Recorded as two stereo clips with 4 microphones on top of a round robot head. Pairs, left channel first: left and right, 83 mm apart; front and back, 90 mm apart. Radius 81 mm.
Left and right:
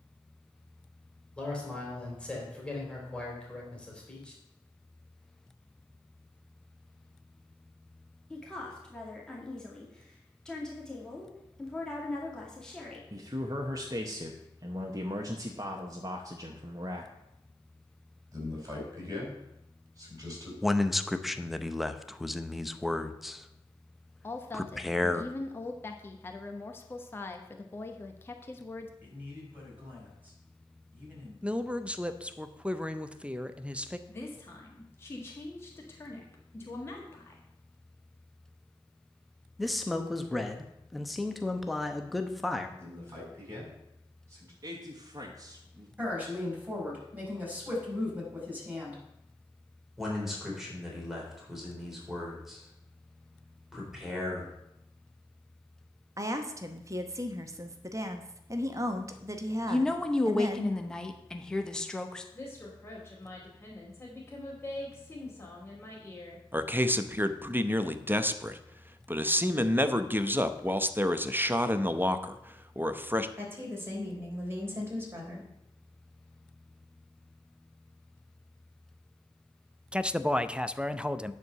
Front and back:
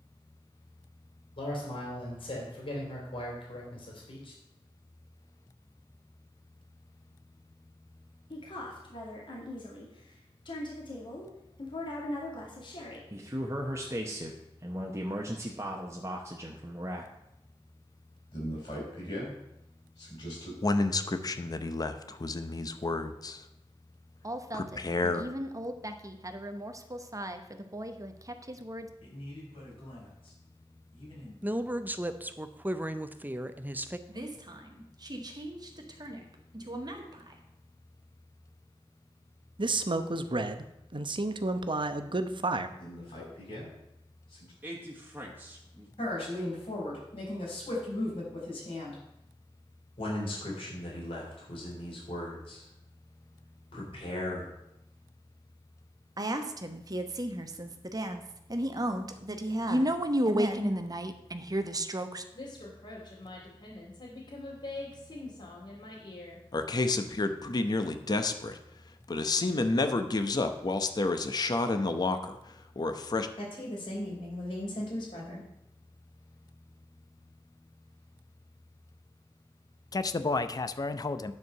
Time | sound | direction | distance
1.4 | a man speaking | 15° left | 3.5 m
8.3 | a woman speaking | 10° left | 2 m
13.1 | a man speaking | 125° right | 0.8 m
18.3 | a man speaking | 40° right | 5 m
20.6 | a man speaking | 5° right | 0.8 m
24.2 | a woman speaking | 145° left | 1.0 m
29.0 | a man speaking | 20° right | 5.5 m
31.4 | a woman speaking | 145° right | 0.6 m
34.1 | a woman speaking | 150° left | 2.0 m
39.6 | a man speaking | straight behind | 0.8 m
42.8 | a man speaking | 35° right | 6 m
44.6 | a man speaking | 110° right | 1.3 m
46.0 | a woman speaking | 20° right | 4.5 m
50.0 | a man speaking | 5° right | 3.5 m
56.2 | a woman speaking | 140° right | 0.9 m
59.7 | a woman speaking | 170° left | 0.9 m
62.3 | a woman speaking | 20° left | 2.5 m
66.5 | a man speaking | 30° right | 0.7 m
73.4 | a woman speaking | 30° right | 3.5 m
79.9 | a man speaking | 15° right | 0.6 m